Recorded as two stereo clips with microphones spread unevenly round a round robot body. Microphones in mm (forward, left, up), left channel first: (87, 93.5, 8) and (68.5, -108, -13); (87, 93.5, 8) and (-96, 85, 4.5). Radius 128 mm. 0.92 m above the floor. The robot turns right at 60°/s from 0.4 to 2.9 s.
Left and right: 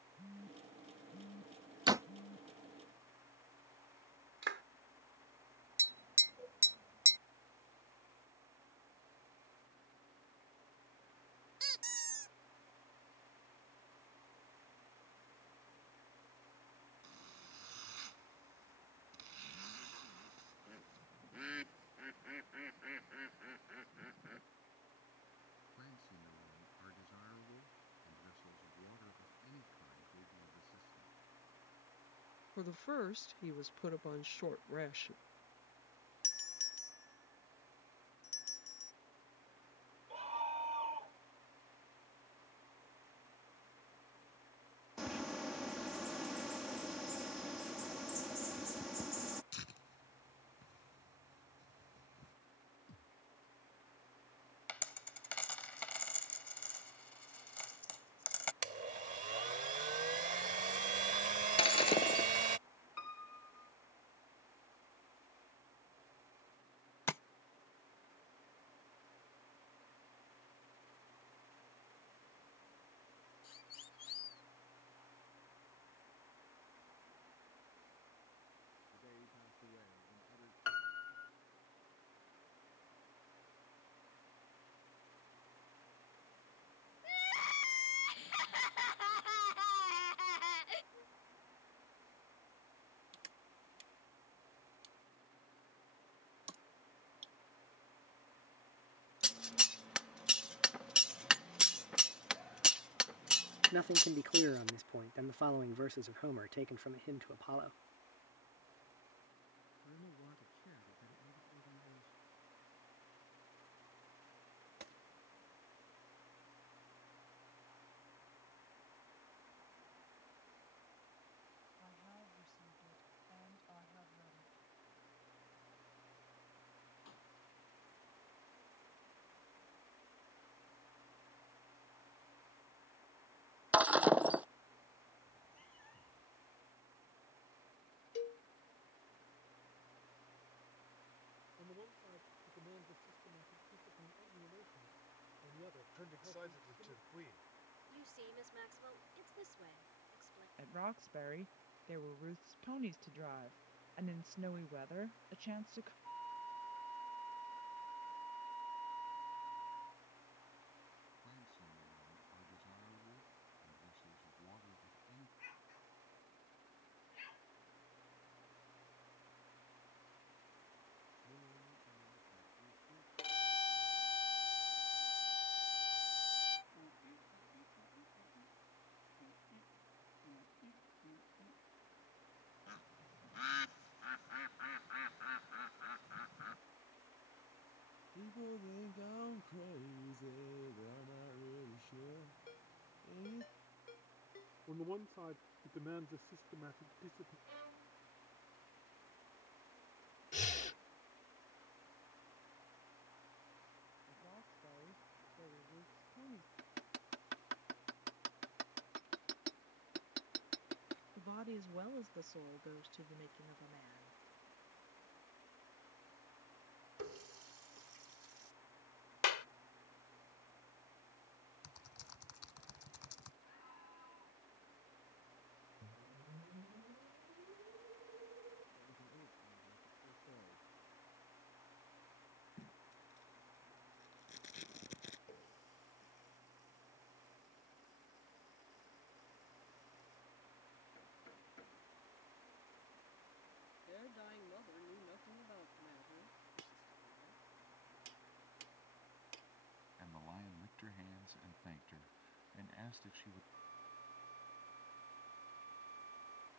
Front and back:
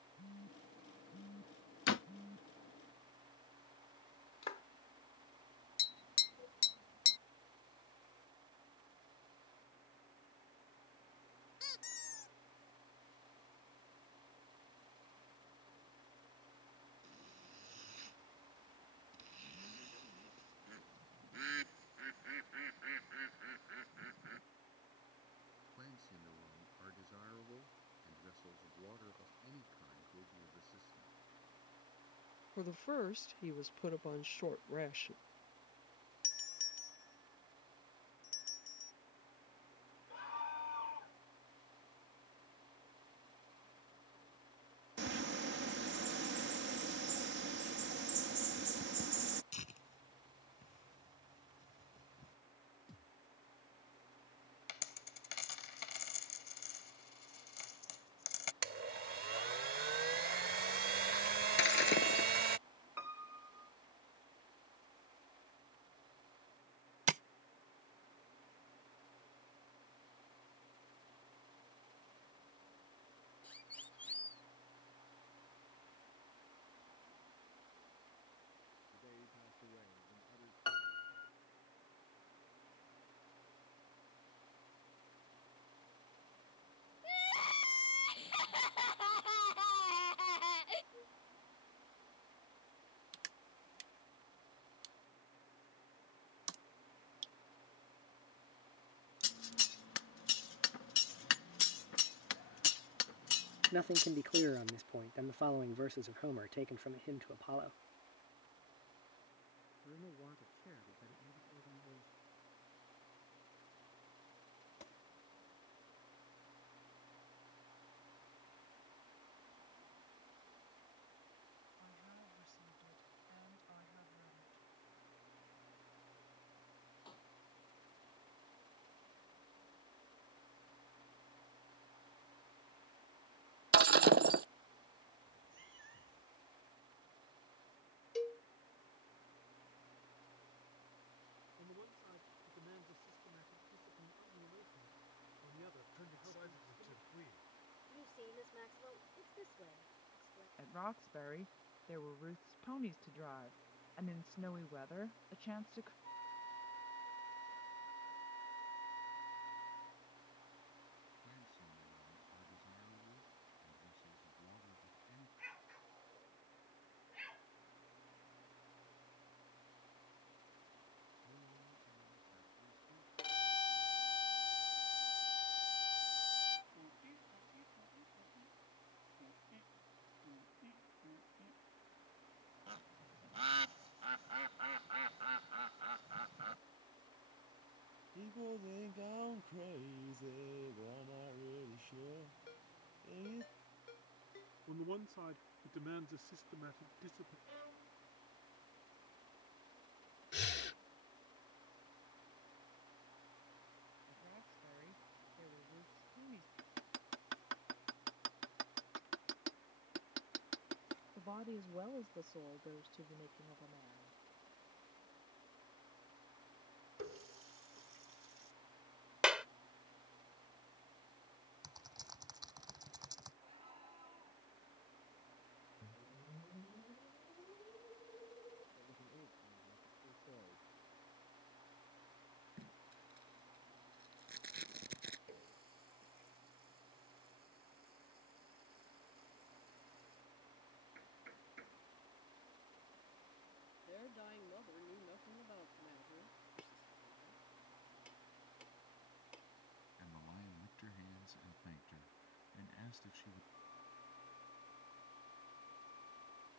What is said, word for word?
Plants in the room are desirable, and vessels of water of any kind will be of assistance. For the first, he was put upon short ration. Day passed away when utter Nothing can be clearer on this point than the following verses of Homer taken from a hymn to Apollo. For no want of charity, but it needed organization. I have received it, and I have read it. On the one side, it demands a systematic discipline in the emotions. On the other, turned excitedly to the Queen. You see, Miss Maxwell, it's this way. Explain. At Roxbury, there were Ruth's ponies to drive, and in snowy weather, a chance to... Plants in the room are desirable, and vessels of water of any... New ornaments and manufacturers did. People think I'm crazy, but I'm not really sure. On the one side, it demands a systematic discipline. At Roxbury, there were Ruth's ponies. The body as well as the soul goes to the making of a man. There was an old farmhouse with three stories. Their dying mother knew nothing about the matter, persisted Homer. And the lion licked her hands and thanked her, and asked if she would...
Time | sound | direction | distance
0.2 | a phone buzzing | 15° right | ?
1.9 | a door slam | 30° right | ?
4.4 | a clap | 65° right | ?
5.8 | tapping | 15° right | ?
11.6 | a squeak | 50° right | ?
17.0 | a zipper | 120° right | ?
20.7 | a bird | straight behind | ?
25.8 | a man speaking | 115° left | ?
32.6 | a woman speaking | 50° left | ?
36.2 | a doorbell | 40° left | ?
40.1 | a scream | 35° right | ?
45.0 | a bird | 175° left | ?
49.5 | tearing paper | 55° left | ?
52.9 | a thud | 95° left | ?
54.7 | a dropped coin | 10° left | ?
58.6 | a blender | 150° right | ?
61.6 | breaking glass | 20° left | ?
63.0 | a piano | 105° left | ?
67.1 | tapping | 165° left | ?
73.4 | a siren | 85° left | ?
78.9 | a man speaking | 45° left | ?
80.7 | a piano | 70° left | ?
87.0 | crying | 65° left | ?
90.9 | a flute | 70° left | ?
93.1 | crushing | 165° right | ?
99.2 | scissors | 10° right | ?
103.7 | a man speaking | 130° right | ?
109.8 | a man speaking | 80° left | ?
114.8 | a gunshot | 60° right | ?
121.8 | a woman speaking | 175° left | ?
127.0 | a pop | 70° left | ?
133.7 | breaking glass | 175° left | ?
135.3 | a cat meowing | 170° left | ?
138.2 | a cowbell | 90° left | ?
141.6 | a man speaking | 165° right | ?
145.9 | a man speaking | 10° right | ?
147.9 | a woman speaking | 80° right | ?
150.6 | a woman speaking | 80° right | ?
156.0 | a flute | 175° left | ?
161.2 | a man speaking | 25° left | ?
165.4 | an explosion | 100° left | ?
171.2 | a man speaking | 175° right | ?
173.2 | a violin | 35° left | ?
176.7 | a squeak | 140° left | ?
182.7 | a bird | 125° left | ?
188.2 | singing | 140° left | ?
192.5 | a ringtone | 40° left | ?
194.7 | a man speaking | 175° right | ?
197.5 | a violin | 130° right | ?
200.3 | breathing | 30° left | ?
204.1 | a woman speaking | 160° left | ?
206.6 | hammering | 145° right | ?
211.2 | a woman speaking | 110° right | ?
217.0 | a running tap | 135° right | ?
219.2 | a clap | 95° left | ?
221.6 | typing on a keyboard | 115° left | ?
223.4 | a scream | 125° left | ?
225.8 | a whoosh | 75° right | ?
228.8 | a man speaking | 55° left | ?
232.6 | tape being pulled | 150° left | ?
235.3 | a running tap | 150° left | ?
240.9 | knocking | 160° left | ?
243.9 | a woman speaking | 45° left | ?
246.6 | chopping | 90° right | ?
250.0 | a man speaking | 10° right | ?
253.5 | a flute | 55° right | ?